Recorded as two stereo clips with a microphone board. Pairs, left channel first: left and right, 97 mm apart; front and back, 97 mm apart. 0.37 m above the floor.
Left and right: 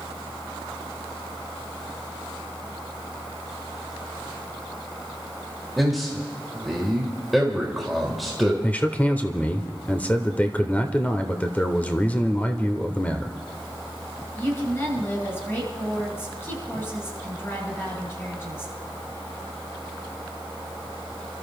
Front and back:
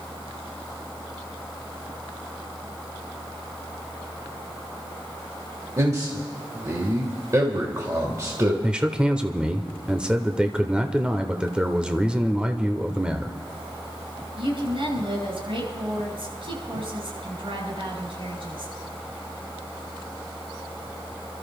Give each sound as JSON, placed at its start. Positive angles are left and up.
{"t": 5.8, "sound": "a man speaking", "azimuth_deg": 180, "distance_m": 1.7}
{"t": 8.6, "sound": "a man speaking", "azimuth_deg": 120, "distance_m": 0.8}
{"t": 14.4, "sound": "a woman speaking", "azimuth_deg": 155, "distance_m": 7.5}